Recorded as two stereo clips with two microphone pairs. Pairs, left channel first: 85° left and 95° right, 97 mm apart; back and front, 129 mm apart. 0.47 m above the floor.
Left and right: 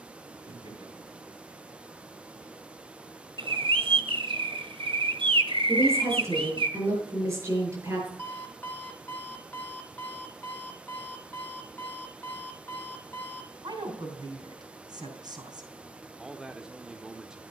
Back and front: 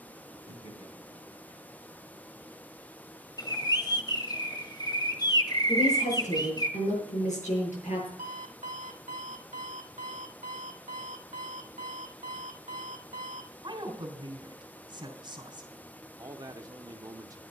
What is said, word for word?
Louise hesitated and looked from Miss Jane to Patsy. I don't believe it, said the saucy. All that is only momentary.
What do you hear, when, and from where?
0.5 s laughter: 145° right, 8 m; by 2.5 s 150° right, 9.5 m
3.4 s a bird: 120° right, 1.1 m
5.7 s a woman speaking: 155° right, 7.5 m
8.2 s an alarm clock: 10° left, 1.7 m
13.6 s a woman speaking: 55° right, 3.5 m
16.2 s a man speaking: 25° right, 0.8 m